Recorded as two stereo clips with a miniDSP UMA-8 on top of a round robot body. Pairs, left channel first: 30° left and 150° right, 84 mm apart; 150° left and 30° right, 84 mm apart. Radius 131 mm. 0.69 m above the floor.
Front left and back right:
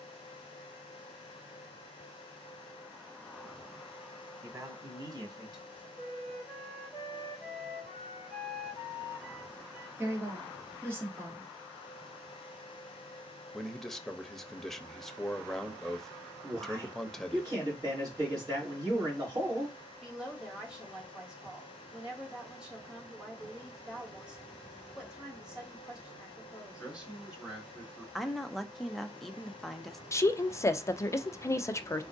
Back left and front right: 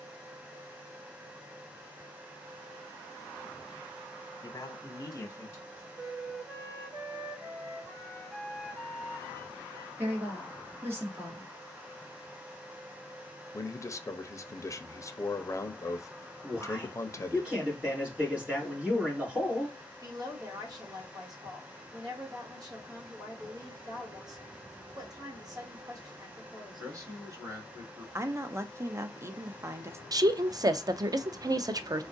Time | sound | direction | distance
4.4 | a man speaking | 165° left | 1.2 m
6.0 | a flute | 90° right | 2.5 m
10.0 | a woman speaking | 90° right | 1.8 m
13.5 | a man speaking | 115° left | 0.7 m
16.4 | a man speaking | 105° right | 3 m
20.0 | a woman speaking | 70° right | 2 m
26.8 | a man speaking | 70° right | 1.9 m
28.1 | a woman speaking | 60° right | 0.7 m
30.1 | a woman speaking | 15° right | 0.6 m